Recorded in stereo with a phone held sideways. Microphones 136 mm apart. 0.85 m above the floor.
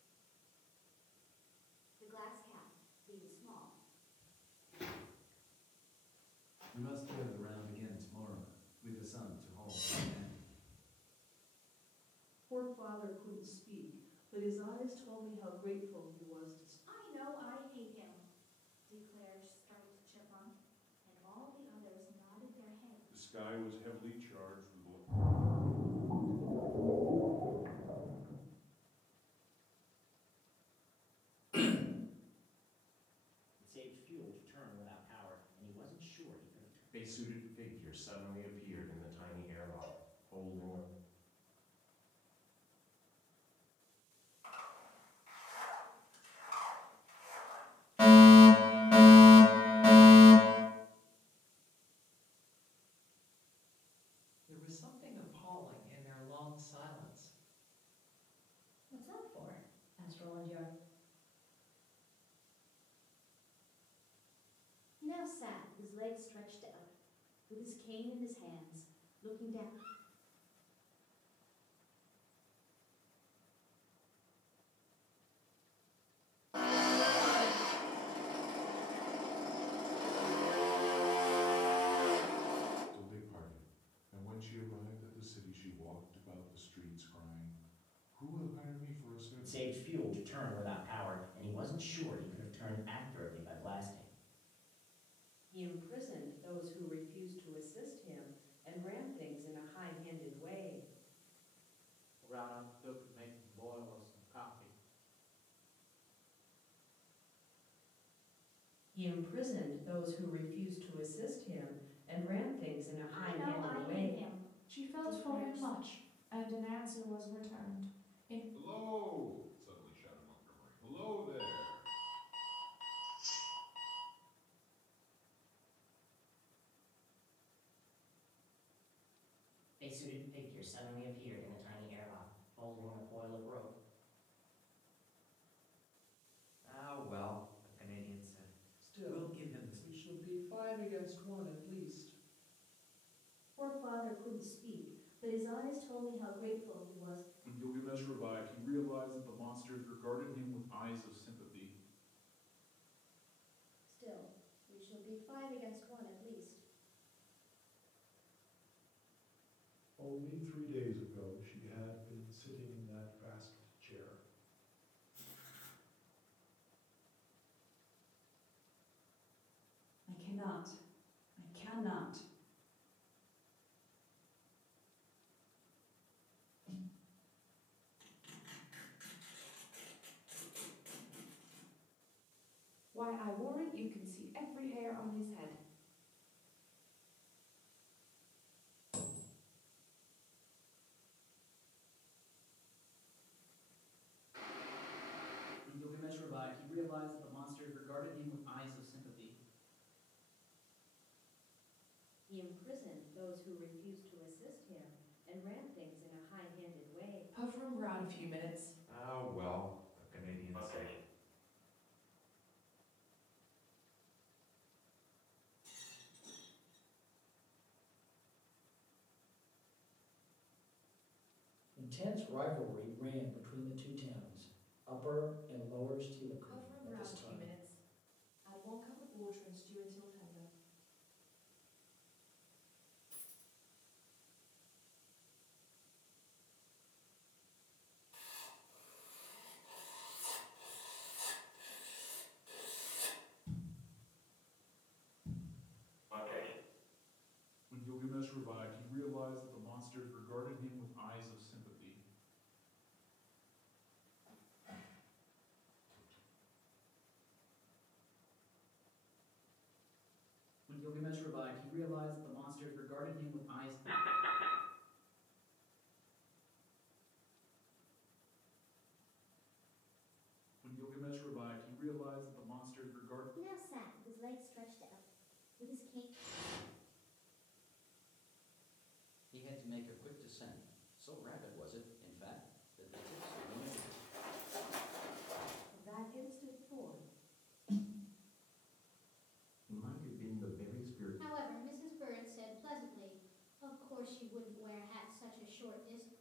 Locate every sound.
2.0 s a woman speaking: 20° left (ahead or behind), 0.7 m
4.2 s footsteps: 20° left (ahead or behind), 0.9 m; by 7.7 s 60° right (ahead or behind), 1.7 m
6.7 s a man speaking: 5° left (ahead or behind), 1.4 m
9.7 s a thud: 70° left (ahead or behind), 0.6 m
12.5 s a woman speaking: 50° right (ahead or behind), 1.1 m
16.9 s a woman speaking: 65° right (ahead or behind), 1.2 m
23.1 s a man speaking: 45° right (ahead or behind), 0.6 m
25.1 s a splash: 50° right (ahead or behind), 0.7 m
31.5 s throat clearing: 30° left (ahead or behind), 0.6 m
33.6 s a man speaking: 10° left (ahead or behind), 0.9 m
36.9 s a man speaking: 25° left (ahead or behind), 0.9 m
39.8 s a cowbell: 40° right (ahead or behind), 1.1 m
44.4 s a zipper: 55° right (ahead or behind), 1.6 m
48.0 s a fire alarm: 10° left (ahead or behind), 1.3 m
54.5 s a woman speaking: 45° right (ahead or behind), 0.9 m
58.9 s a woman speaking: 15° left (ahead or behind), 1.0 m
65.0 s a woman speaking: 40° left (ahead or behind), 0.5 m
69.7 s a squeak: 50° right (ahead or behind), 0.7 m
76.5 s a drill: 35° right (ahead or behind), 0.7 m
82.9 s a man speaking: 50° left (ahead or behind), 0.8 m
89.4 s a man speaking: 30° right (ahead or behind), 1.0 m
95.5 s a woman speaking: 60° right (ahead or behind), 1.6 m
102.2 s a man speaking: 50° right (ahead or behind), 1.5 m
108.9 s a woman speaking: 60° right (ahead or behind), 2.0 m
113.1 s a woman speaking: 30° right (ahead or behind), 1.4 m
114.7 s a woman speaking: 10° left (ahead or behind), 1.1 m
118.5 s a man speaking: 75° right (ahead or behind), 1.7 m
121.4 s an alarm clock: 60° left (ahead or behind), 0.5 m
123.0 s chewing: 85° right, 1.7 m
129.8 s a man speaking: 50° right (ahead or behind), 1.4 m
136.6 s a man speaking: 15° left (ahead or behind), 0.6 m
138.8 s a woman speaking: 55° right (ahead or behind), 2.0 m
143.6 s a woman speaking: 65° right (ahead or behind), 2.0 m
147.4 s a man speaking: centre (ahead or behind), 1.0 m
153.9 s a woman speaking: 20° right (ahead or behind), 0.9 m
160.0 s a man speaking: 65° right (ahead or behind), 1.8 m
165.1 s writing: 75° right (ahead or behind), 1.8 m
170.1 s a woman speaking: 20° left (ahead or behind), 1.0 m
176.7 s a snare drum: 50° right (ahead or behind), 1.1 m
178.0 s tearing paper: 5° right (ahead or behind), 1.2 m
182.9 s a woman speaking: 55° right (ahead or behind), 1.1 m
188.9 s a dropped coin: 10° right (ahead or behind), 0.6 m
194.3 s boiling: 30° right (ahead or behind), 0.5 m
195.7 s a man speaking: 50° right (ahead or behind), 1.4 m
202.3 s a woman speaking: 55° right (ahead or behind), 1.5 m
207.3 s a woman speaking: 40° right (ahead or behind), 1.2 m
208.9 s a man speaking: 10° left (ahead or behind), 0.7 m
210.5 s a man speaking: 60° right (ahead or behind), 1.9 m
215.6 s a rattle: 75° right (ahead or behind), 1.3 m
221.8 s a man speaking: 50° right (ahead or behind), 1.1 m
226.4 s a woman speaking: 65° right (ahead or behind), 1.8 m
233.1 s a dropped coin: 65° right (ahead or behind), 0.8 m
238.1 s writing: 45° left (ahead or behind), 0.5 m
243.5 s a thud: 75° right (ahead or behind), 1.3 m
246.1 s a man speaking: 55° right (ahead or behind), 1.7 m
247.7 s a man speaking: 30° right (ahead or behind), 1.1 m
254.2 s a cupboard door: 80° right, 1.5 m
260.7 s a man speaking: 30° right (ahead or behind), 0.6 m
263.9 s an alarm: 60° right (ahead or behind), 1.6 m
270.6 s a man speaking: 10° left (ahead or behind), 0.6 m
273.4 s a woman speaking: 45° right (ahead or behind), 1.9 m
276.1 s dripping: 75° right (ahead or behind), 1.4 m
279.3 s a man speaking: 40° left (ahead or behind), 0.5 m
282.9 s running footsteps: 10° right (ahead or behind), 1.4 m; by 285.6 s 25° right (ahead or behind), 1.1 m
285.7 s a woman speaking: centre (ahead or behind), 0.8 m
287.7 s a snare drum: 55° right (ahead or behind), 0.6 m
289.7 s a man speaking: 10° left (ahead or behind), 1.4 m
291.2 s a woman speaking: 35° right (ahead or behind), 0.8 m